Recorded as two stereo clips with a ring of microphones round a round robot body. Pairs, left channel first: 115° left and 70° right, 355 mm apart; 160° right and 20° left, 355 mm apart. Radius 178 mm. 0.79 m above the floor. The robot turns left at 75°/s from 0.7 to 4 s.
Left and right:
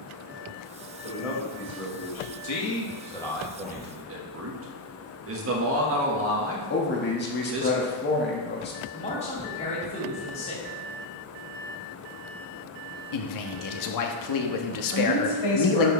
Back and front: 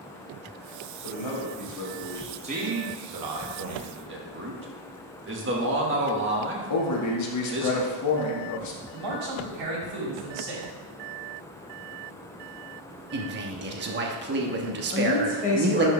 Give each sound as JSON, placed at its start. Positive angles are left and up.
{"t": 1.0, "sound": "a man speaking", "azimuth_deg": -135, "distance_m": 3.5}
{"t": 2.4, "sound": "a man speaking", "azimuth_deg": 90, "distance_m": 1.5}
{"t": 6.7, "sound": "a man speaking", "azimuth_deg": 170, "distance_m": 1.6}
{"t": 8.9, "sound": "a man speaking", "azimuth_deg": 40, "distance_m": 2.5}
{"t": 13.1, "sound": "a man speaking", "azimuth_deg": 80, "distance_m": 1.1}
{"t": 14.9, "sound": "a woman speaking", "azimuth_deg": 135, "distance_m": 3.0}